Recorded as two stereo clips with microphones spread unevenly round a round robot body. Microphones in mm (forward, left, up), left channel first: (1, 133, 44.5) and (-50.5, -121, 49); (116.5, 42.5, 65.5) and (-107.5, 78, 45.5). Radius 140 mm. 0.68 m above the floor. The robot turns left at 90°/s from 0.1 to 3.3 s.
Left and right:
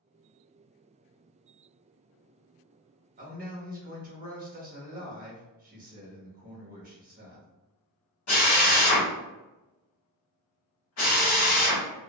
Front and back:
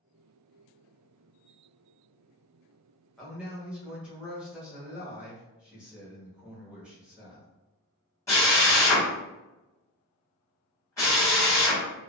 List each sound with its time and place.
3.2 s a man speaking: 105° right, 1.3 m; by 7.5 s 115° right, 1.3 m
8.3 s a drill: 70° left, 2.0 m